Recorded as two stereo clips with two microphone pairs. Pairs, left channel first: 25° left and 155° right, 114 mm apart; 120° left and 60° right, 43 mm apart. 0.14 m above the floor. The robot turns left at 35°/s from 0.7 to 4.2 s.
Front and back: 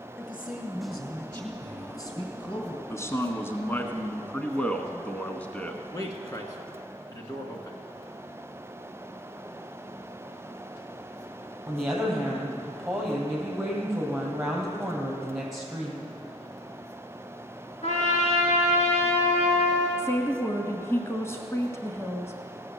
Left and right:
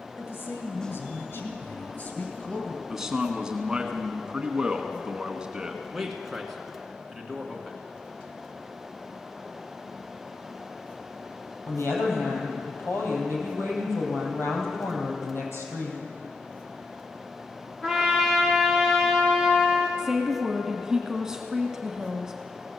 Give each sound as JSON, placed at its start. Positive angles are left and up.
{"t": 0.2, "sound": "a man speaking", "azimuth_deg": 125, "distance_m": 3.0}
{"t": 2.9, "sound": "a man speaking", "azimuth_deg": 5, "distance_m": 1.1}
{"t": 5.9, "sound": "a man speaking", "azimuth_deg": 20, "distance_m": 1.6}
{"t": 11.7, "sound": "a woman speaking", "azimuth_deg": 115, "distance_m": 4.0}
{"t": 17.8, "sound": "a trumpet", "azimuth_deg": 40, "distance_m": 4.0}
{"t": 20.0, "sound": "a woman speaking", "azimuth_deg": -10, "distance_m": 1.3}